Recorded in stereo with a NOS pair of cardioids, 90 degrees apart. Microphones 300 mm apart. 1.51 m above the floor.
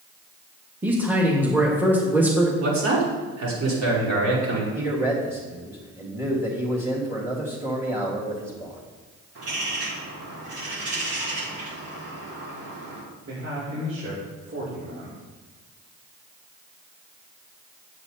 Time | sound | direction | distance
0.8 | a man speaking | 5° right | 2 m
2.6 | a man speaking | 60° right | 5 m
4.8 | a man speaking | 10° right | 3 m
9.3 | a bird | 50° right | 3.5 m
13.3 | a man speaking | 65° right | 5 m